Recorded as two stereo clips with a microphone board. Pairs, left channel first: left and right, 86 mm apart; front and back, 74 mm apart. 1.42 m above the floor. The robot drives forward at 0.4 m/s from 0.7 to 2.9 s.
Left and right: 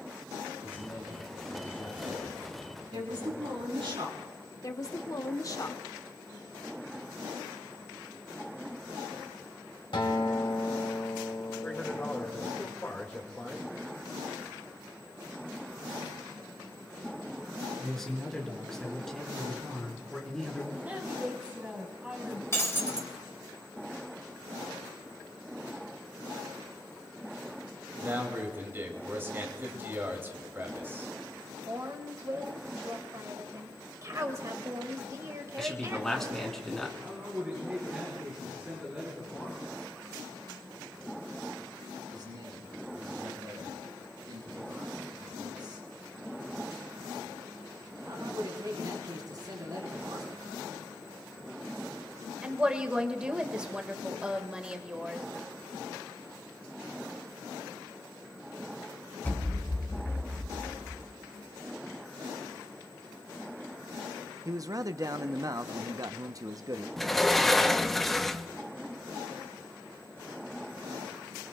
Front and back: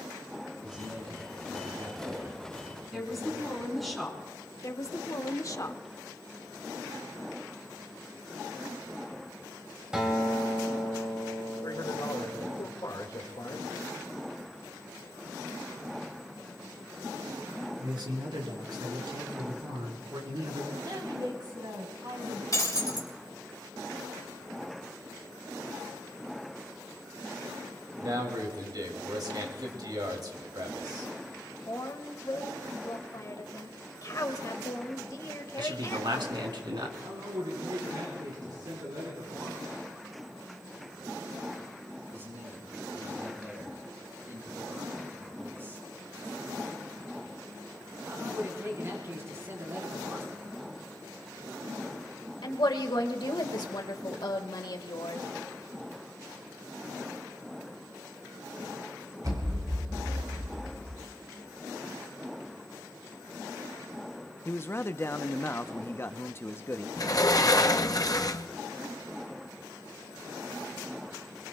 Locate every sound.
0.6 s a man speaking: 150° left, 7 m; by 3.9 s 155° left, 8 m
2.9 s a woman speaking: 90° right, 3.5 m
4.6 s a woman speaking: 45° left, 0.9 m
9.9 s a guitar: 100° left, 2.5 m
11.6 s a man speaking: 20° left, 1.7 m
17.8 s a man speaking: 175° left, 4 m
20.8 s a woman speaking: 160° right, 4 m
22.5 s breaking glass: 35° left, 3 m
28.0 s a man speaking: 155° right, 2.5 m
31.7 s a woman speaking: 40° right, 1.8 m
35.6 s a man speaking: 175° left, 3 m
37.0 s a man speaking: 165° right, 4.5 m
42.1 s a man speaking: 120° right, 6.5 m
48.0 s a man speaking: 125° right, 4 m
52.4 s a woman speaking: 15° right, 1.6 m
59.2 s an explosion: 155° left, 3 m
64.5 s a man speaking: 55° right, 0.6 m
67.0 s a sliding door: straight ahead, 0.6 m